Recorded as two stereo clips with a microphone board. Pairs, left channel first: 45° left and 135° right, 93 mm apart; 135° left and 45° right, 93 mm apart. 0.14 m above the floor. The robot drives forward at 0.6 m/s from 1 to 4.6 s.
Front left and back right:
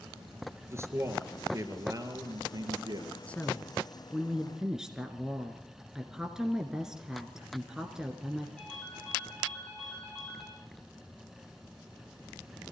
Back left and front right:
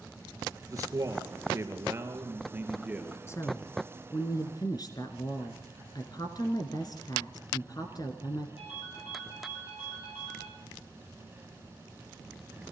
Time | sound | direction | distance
0.7 | a man speaking | 85° right | 3 m
3.3 | a woman speaking | 105° left | 1.3 m
8.6 | a ringtone | 120° left | 9 m